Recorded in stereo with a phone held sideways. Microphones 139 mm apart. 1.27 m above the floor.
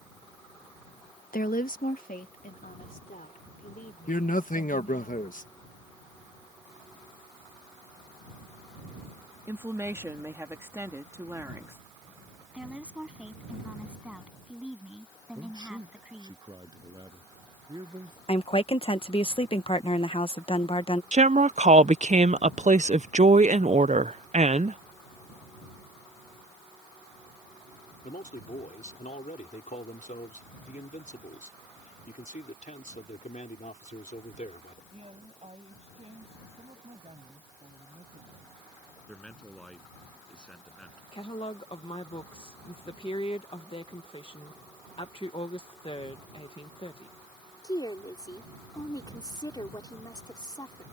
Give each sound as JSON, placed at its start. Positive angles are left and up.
{"t": 1.3, "sound": "a woman speaking", "side_deg": 90}
{"t": 4.1, "sound": "a man speaking", "side_deg": 70}
{"t": 9.5, "sound": "a woman speaking", "side_deg": -20}
{"t": 12.5, "sound": "a woman speaking", "side_deg": -10}
{"t": 15.3, "sound": "a man speaking", "side_deg": -30}
{"t": 18.3, "sound": "a woman speaking", "side_deg": 40}
{"t": 21.1, "sound": "a woman speaking", "side_deg": -60}
{"t": 28.0, "sound": "a man speaking", "side_deg": 65}
{"t": 34.9, "sound": "a woman speaking", "side_deg": -45}
{"t": 39.1, "sound": "a man speaking", "side_deg": 5}
{"t": 41.1, "sound": "a woman speaking", "side_deg": 40}
{"t": 47.6, "sound": "a woman speaking", "side_deg": 30}